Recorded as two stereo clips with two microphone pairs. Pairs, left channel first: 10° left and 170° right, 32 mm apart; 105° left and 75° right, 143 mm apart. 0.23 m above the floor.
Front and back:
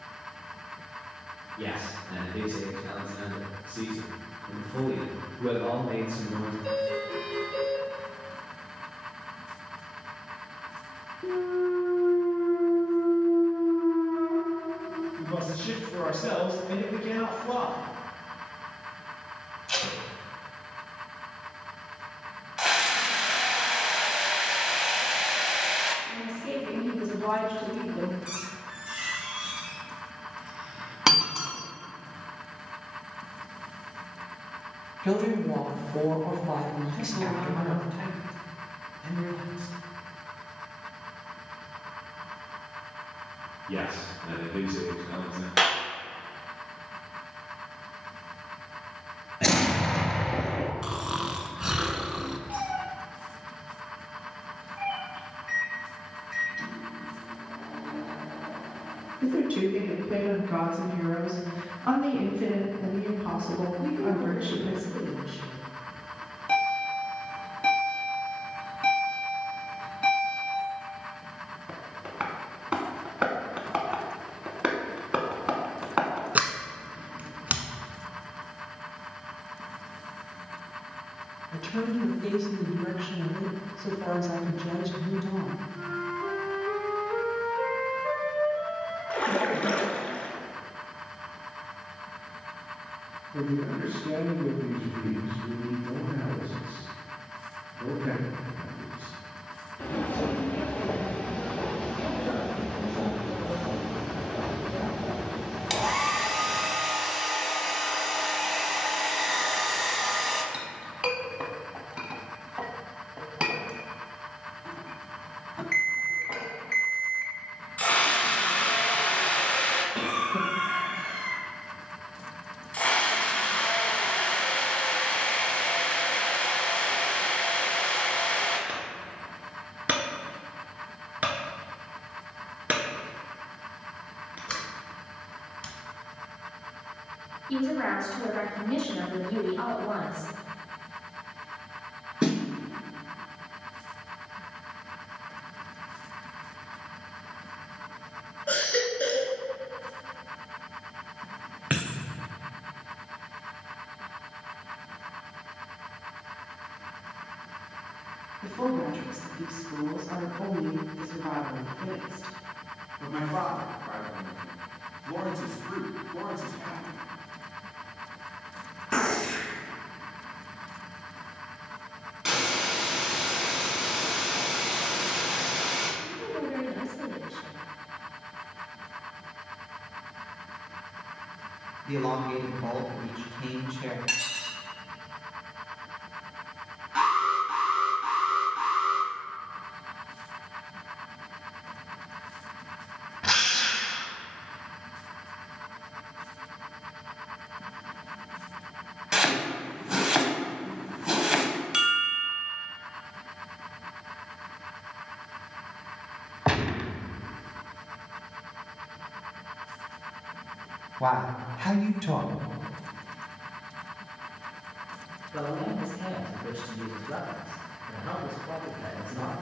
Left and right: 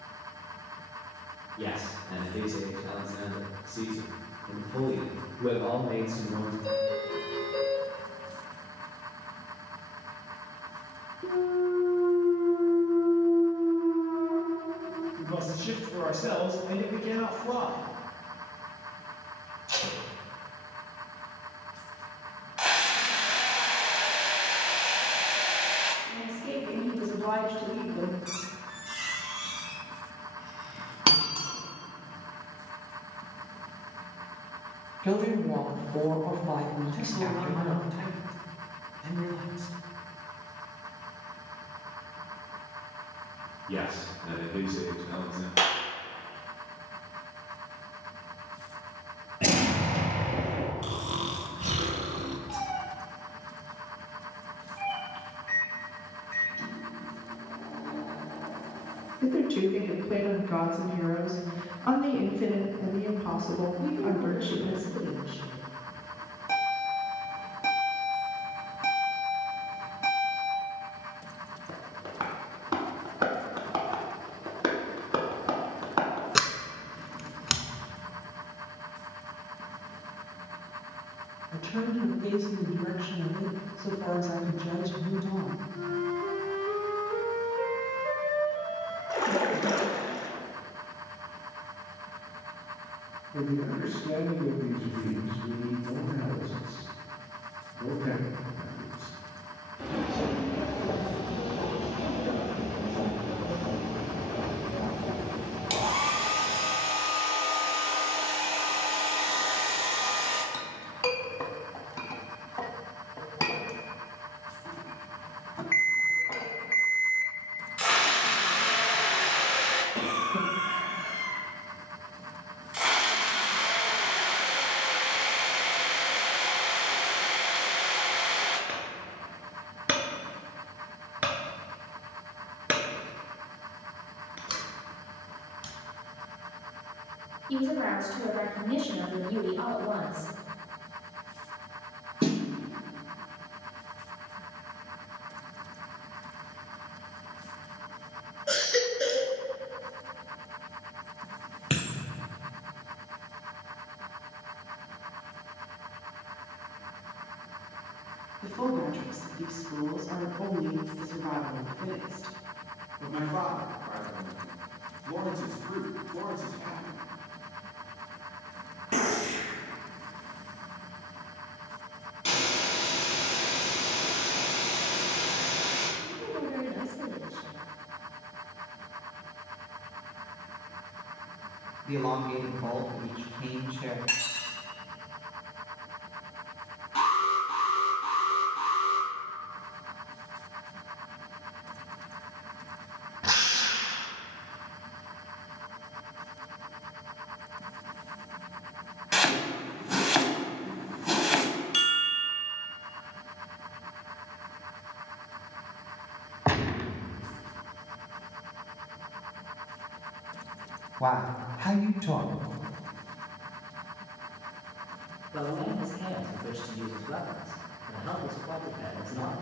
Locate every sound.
1.6 s a man speaking: 155° right, 2.5 m
6.6 s a doorbell: 120° left, 1.8 m
11.2 s a clunk: 15° right, 0.8 m
15.2 s a man speaking: 45° left, 1.4 m
19.7 s tape being pulled: 60° right, 0.9 m
22.6 s a scream: 150° right, 1.0 m
26.1 s a woman speaking: straight behind, 1.5 m
28.2 s a squeak: 160° right, 1.2 m
31.1 s breaking glass: 105° right, 1.3 m
35.0 s a woman speaking: 165° left, 1.3 m
36.9 s a man speaking: 165° right, 1.4 m
43.7 s a man speaking: 175° right, 1.9 m
45.6 s a clap: 100° left, 2.5 m
49.4 s an explosion: 70° right, 0.9 m
50.8 s snoring: 100° right, 0.5 m
52.5 s a cat meowing: 160° right, 1.9 m
55.5 s a microwave: 135° left, 0.7 m
59.2 s a woman speaking: 175° right, 1.9 m
63.8 s a woman speaking: 110° left, 1.4 m
65.9 s a bell: 40° left, 1.4 m
71.7 s tapping: 130° right, 0.9 m
76.3 s a sliding door: 165° right, 0.6 m
81.5 s a woman speaking: 100° left, 1.3 m
85.7 s a flute: 155° left, 1.6 m
89.1 s a splash: 45° left, 0.9 m
93.3 s a man speaking: 175° left, 2.5 m
99.8 s footsteps: 5° left, 0.9 m; by 106.7 s 105° left, 3.5 m
105.7 s a hair dryer: 90° right, 0.9 m
110.5 s a clink: 165° left, 0.7 m
115.7 s an alarm clock: 55° left, 0.6 m
117.8 s a scream: 25° left, 1.8 m
119.9 s a cough: 135° right, 1.9 m
122.7 s a scream: 10° left, 1.4 m
128.7 s a clunk: 155° right, 1.2 m
134.5 s a sliding door: 35° right, 1.3 m
137.5 s a woman speaking: 60° right, 1.4 m
142.2 s a snare drum: 120° right, 1.2 m
148.5 s a baby crying: 25° left, 1.1 m
151.7 s a dropped coin: 145° left, 1.5 m
158.4 s a woman speaking: 175° right, 1.3 m
163.0 s a man speaking: 105° right, 1.5 m
168.9 s a gunshot: 55° right, 0.9 m
172.2 s a hiss: 115° left, 2 m
176.0 s a woman speaking: 55° right, 1.0 m
181.8 s a man speaking: 130° right, 0.9 m
184.1 s dishes clattering: 160° left, 0.9 m
186.9 s an alarm: 135° left, 1.7 m
193.2 s a drill: 60° right, 0.7 m
199.1 s chopping: 160° right, 0.9 m
201.7 s a chime: 135° left, 0.6 m
206.5 s a gunshot: 140° right, 0.5 m
211.0 s a man speaking: 85° left, 1.0 m
215.3 s a man speaking: 170° right, 2.5 m